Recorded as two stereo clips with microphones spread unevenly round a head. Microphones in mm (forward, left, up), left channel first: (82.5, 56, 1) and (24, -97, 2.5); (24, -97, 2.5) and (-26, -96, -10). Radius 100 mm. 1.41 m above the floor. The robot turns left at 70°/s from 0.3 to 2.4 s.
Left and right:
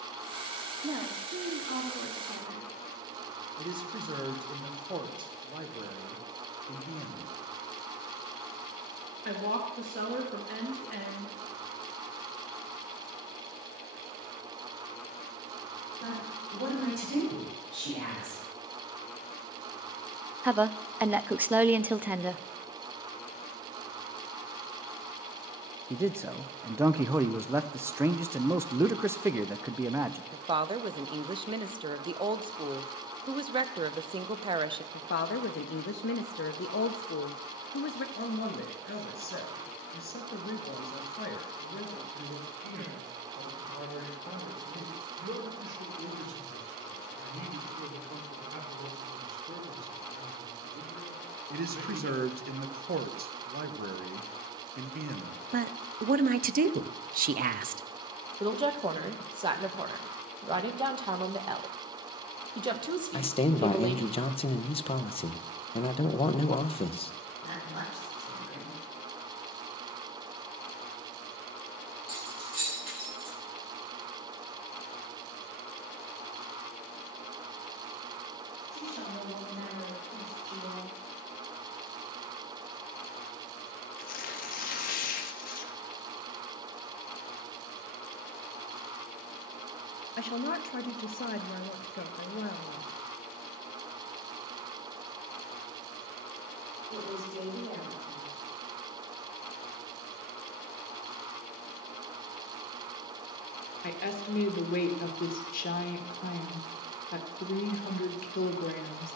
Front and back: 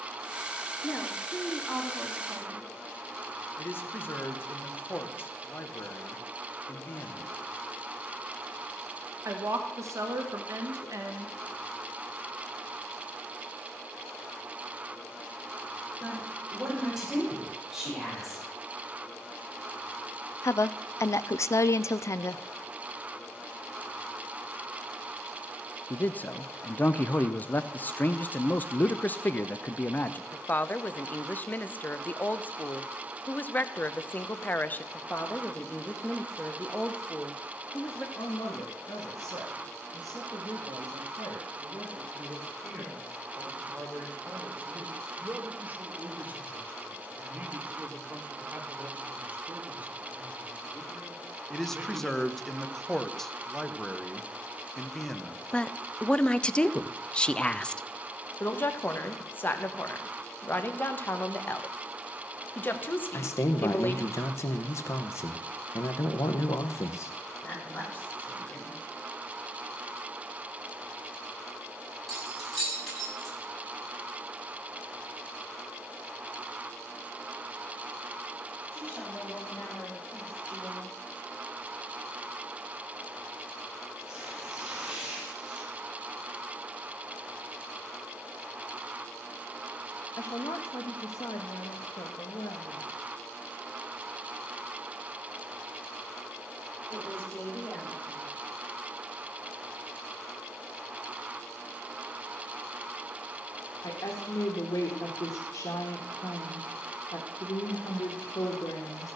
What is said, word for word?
No, he audibly declared. It is preserved in the Hort Library in Vienna. I walked the cellar from end to end. But what am I to do? She asked. Hover and let cook slowly until tender. He did so, and Don Quixote was left the strangest and most ludicrous figure that could be imagined. Her father was an English minister of the old school, who was rector of a single parish. Her father was an English minister of the old school, who was rector. On Monday, as it said, he set the wigwams on fire and went up to his ear of the barbaric powers news. Your official orders, and needed for the comfort of apparitions and disturbance of it is preserved in the Court Library in Vienna. But what am I to do? She asked. Little Jack Horner sat in a corner, riding downtown on the L. He jumped to his feet. I stand by Andrew Johnson and his policy, and I don't want no office. Not much, children. She shall know what manner of priest she was. I shall not try to decide where not to go for a royal hunt. It was Davy Hamilton. I estimated the weight of this giant clam at three hundred kilograms.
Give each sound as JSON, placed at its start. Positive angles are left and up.
{"t": 0.8, "sound": "a woman speaking", "azimuth_deg": -40, "distance_m": 3.5}
{"t": 3.6, "sound": "a man speaking", "azimuth_deg": -50, "distance_m": 1.7}
{"t": 9.2, "sound": "a woman speaking", "azimuth_deg": -165, "distance_m": 1.7}
{"t": 16.0, "sound": "a woman speaking", "azimuth_deg": -100, "distance_m": 6.0}
{"t": 20.4, "sound": "a woman speaking", "azimuth_deg": -30, "distance_m": 0.5}
{"t": 25.9, "sound": "a man speaking", "azimuth_deg": -35, "distance_m": 0.5}
{"t": 30.3, "sound": "a woman speaking", "azimuth_deg": -50, "distance_m": 0.8}
{"t": 34.9, "sound": "a woman speaking", "azimuth_deg": 65, "distance_m": 0.7}
{"t": 38.1, "sound": "a man speaking", "azimuth_deg": 40, "distance_m": 2.5}
{"t": 42.1, "sound": "a man speaking", "azimuth_deg": -110, "distance_m": 4.0}
{"t": 45.2, "sound": "a man speaking", "azimuth_deg": -120, "distance_m": 2.5}
{"t": 51.5, "sound": "a man speaking", "azimuth_deg": -85, "distance_m": 1.0}
{"t": 55.5, "sound": "a woman speaking", "azimuth_deg": -75, "distance_m": 0.6}
{"t": 58.4, "sound": "a woman speaking", "azimuth_deg": -50, "distance_m": 1.3}
{"t": 63.1, "sound": "a man speaking", "azimuth_deg": 15, "distance_m": 0.8}
{"t": 67.4, "sound": "a woman speaking", "azimuth_deg": -60, "distance_m": 7.5}
{"t": 72.1, "sound": "keys jangling", "azimuth_deg": -80, "distance_m": 9.0}
{"t": 78.7, "sound": "a woman speaking", "azimuth_deg": -65, "distance_m": 6.5}
{"t": 84.0, "sound": "tearing paper", "azimuth_deg": 105, "distance_m": 0.7}
{"t": 90.2, "sound": "a woman speaking", "azimuth_deg": 40, "distance_m": 1.0}
{"t": 96.9, "sound": "a woman speaking", "azimuth_deg": -65, "distance_m": 6.0}
{"t": 103.8, "sound": "a woman speaking", "azimuth_deg": 35, "distance_m": 1.7}